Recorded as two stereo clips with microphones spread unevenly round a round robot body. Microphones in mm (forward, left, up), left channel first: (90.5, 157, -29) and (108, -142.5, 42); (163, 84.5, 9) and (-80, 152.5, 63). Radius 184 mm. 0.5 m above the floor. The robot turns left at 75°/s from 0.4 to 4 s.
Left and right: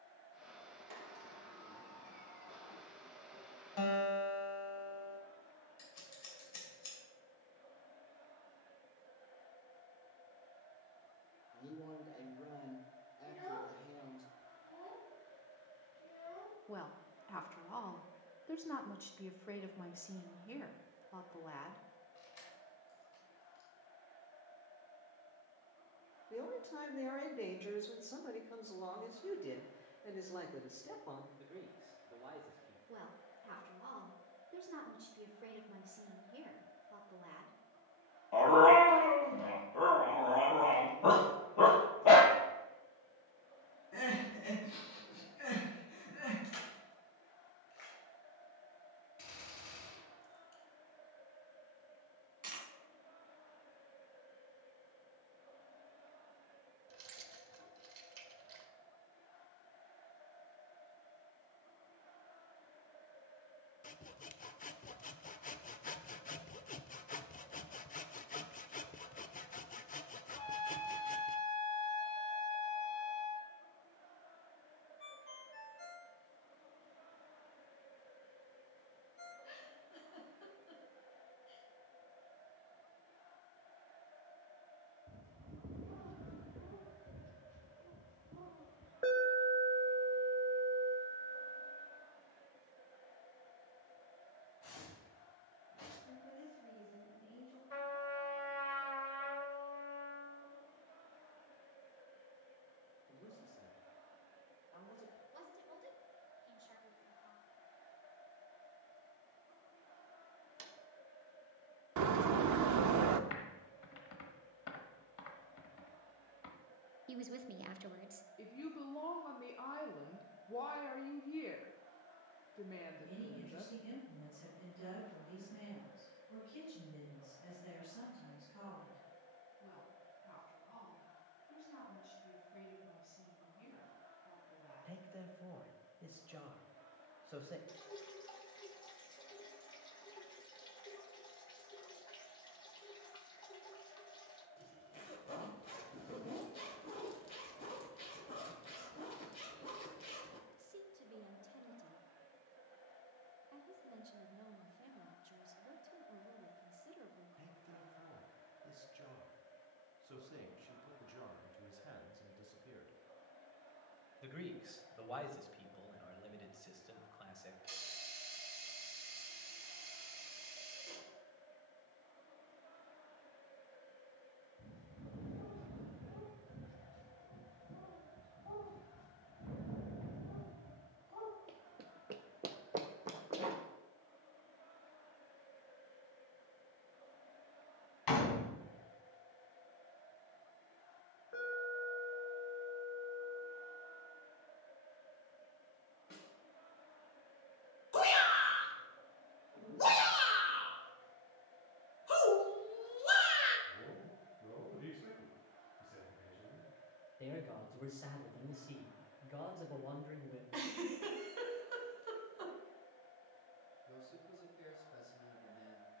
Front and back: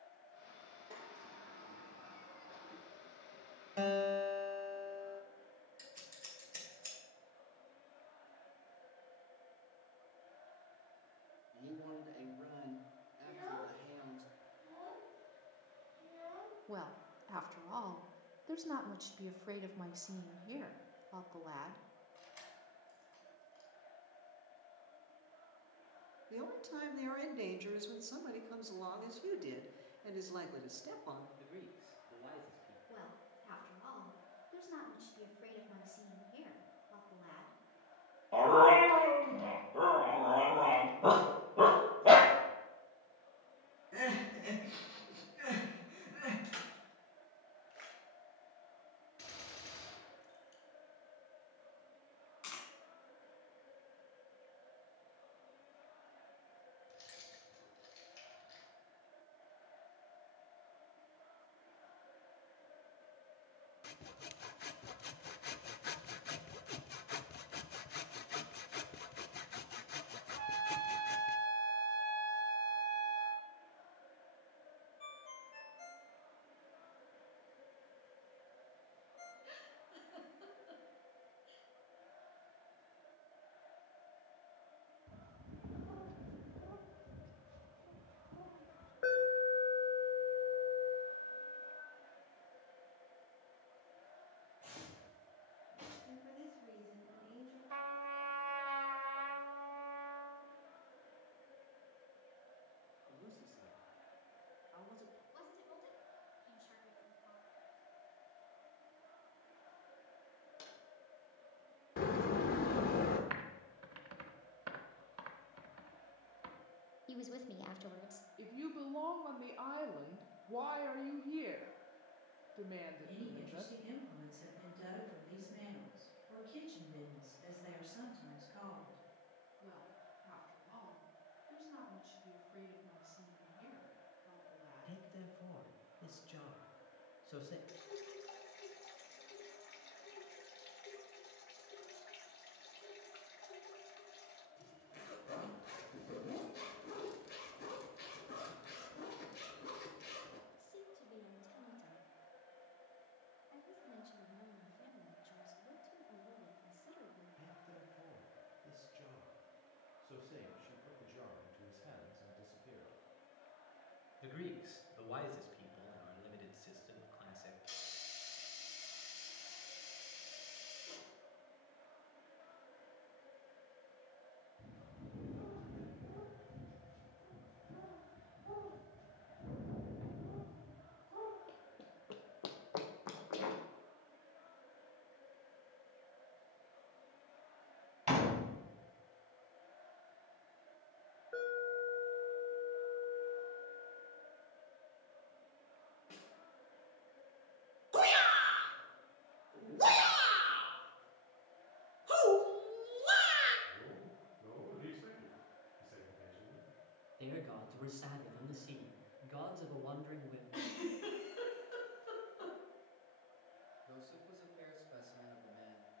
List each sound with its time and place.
0.9 s a sliding door: 115° right, 2.5 m; by 2.9 s 95° left, 2.5 m
3.8 s a guitar: 100° left, 1.7 m; by 5.2 s 85° left, 1.7 m
5.8 s scissors: 105° left, 2.5 m
11.5 s a man speaking: 150° left, 1.3 m
13.2 s a child speaking: 90° left, 4.5 m
16.7 s a woman speaking: 80° left, 0.8 m
22.1 s keys jangling: 85° left, 4 m
26.3 s a man speaking: 165° left, 0.9 m
31.4 s a man speaking: 165° right, 0.9 m
32.9 s a woman speaking: 25° right, 1.4 m
38.3 s a dog barking: 95° left, 3.5 m
43.9 s crying: 120° left, 5 m
46.4 s crushing: 120° left, 4.5 m
49.2 s a gunshot: 65° left, 2.5 m
52.4 s a dropped coin: 20° right, 1.7 m
56.9 s keys jangling: 65° right, 1.3 m
63.8 s sawing: 35° left, 0.6 m
70.4 s a trumpet: 155° left, 0.8 m
75.0 s a ringtone: 45° left, 1.5 m
79.4 s a giggle: 90° left, 2.5 m
85.1 s a bird: 160° right, 0.5 m
89.0 s an alarm: 15° right, 2 m
94.6 s footsteps: 105° left, 3 m; by 96.0 s 100° left, 4.5 m
96.0 s a woman speaking: 115° left, 4 m
97.7 s a trumpet: 170° left, 1.1 m
103.1 s a man speaking: 130° left, 1.5 m
105.3 s a woman speaking: 30° right, 1.8 m
110.6 s a drawer: 60° right, 1.9 m
112.0 s a door slam: 55° right, 0.7 m
113.3 s typing on a keyboard: 130° left, 0.9 m
117.1 s a woman speaking: 30° right, 0.7 m
118.4 s a woman speaking: 85° left, 0.7 m
123.0 s a woman speaking: 130° left, 4.5 m
129.6 s a woman speaking: 135° left, 5 m
134.8 s a man speaking: straight ahead, 2 m
137.7 s dripping: 25° left, 1.0 m
144.6 s a zipper: 30° left, 1.9 m
150.5 s a woman speaking: 40° right, 1.1 m
157.4 s a man speaking: 130° right, 1.1 m
164.2 s a man speaking: 10° left, 2 m
167.6 s a hiss: 25° right, 1.9 m
174.6 s a bird: 130° left, 4 m
181.5 s running footsteps: 140° right, 0.6 m; by 183.6 s 20° right, 2 m
188.1 s a door slam: 100° left, 2.5 m
191.3 s an alarm: 65° left, 2.5 m
196.1 s a snare drum: 45° left, 2.5 m
197.9 s a shout: 120° left, 1.6 m
203.7 s a man speaking: 150° left, 2.5 m
207.2 s a man speaking: 160° left, 1.4 m
210.5 s a giggle: 70° right, 2.5 m
213.9 s a man speaking: 130° left, 3 m